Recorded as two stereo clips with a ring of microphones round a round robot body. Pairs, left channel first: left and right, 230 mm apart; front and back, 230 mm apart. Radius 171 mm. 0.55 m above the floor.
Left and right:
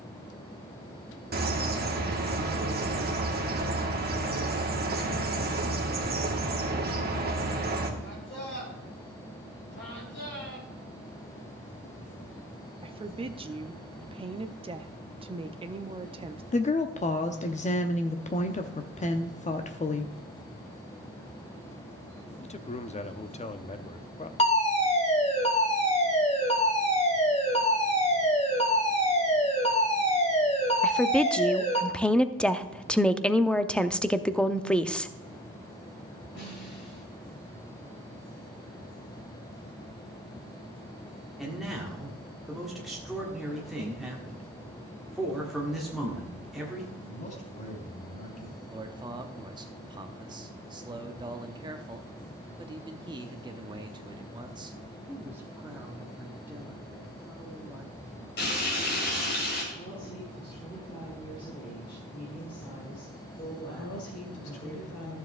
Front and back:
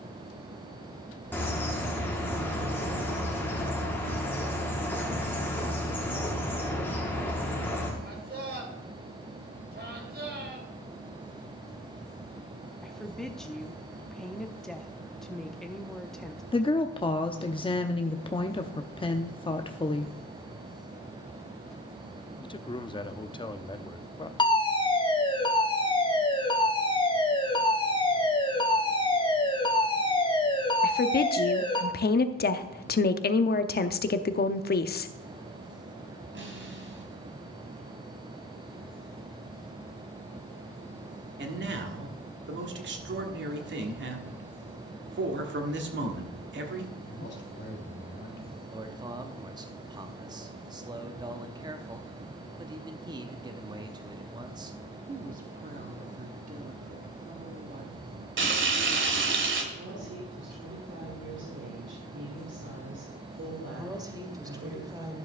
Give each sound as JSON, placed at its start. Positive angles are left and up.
{"t": 1.3, "sound": "a bird", "azimuth_deg": -80, "distance_m": 1.7}
{"t": 8.0, "sound": "a man speaking", "azimuth_deg": 140, "distance_m": 3.5}
{"t": 12.8, "sound": "a woman speaking", "azimuth_deg": -85, "distance_m": 0.6}
{"t": 16.5, "sound": "a woman speaking", "azimuth_deg": 55, "distance_m": 0.7}
{"t": 22.4, "sound": "a man speaking", "azimuth_deg": 55, "distance_m": 0.7}
{"t": 24.4, "sound": "a fire alarm", "azimuth_deg": 55, "distance_m": 2.0}
{"t": 30.8, "sound": "a woman speaking", "azimuth_deg": 5, "distance_m": 0.7}
{"t": 36.4, "sound": "a snare drum", "azimuth_deg": 145, "distance_m": 3.5}
{"t": 41.4, "sound": "a man speaking", "azimuth_deg": 180, "distance_m": 1.6}
{"t": 47.0, "sound": "a man speaking", "azimuth_deg": 45, "distance_m": 3.5}
{"t": 48.7, "sound": "a man speaking", "azimuth_deg": -135, "distance_m": 0.8}
{"t": 55.1, "sound": "a woman speaking", "azimuth_deg": -165, "distance_m": 1.1}
{"t": 58.4, "sound": "frying", "azimuth_deg": 145, "distance_m": 1.7}
{"t": 59.7, "sound": "a woman speaking", "azimuth_deg": 160, "distance_m": 2.5}
{"t": 63.8, "sound": "a woman speaking", "azimuth_deg": 105, "distance_m": 1.9}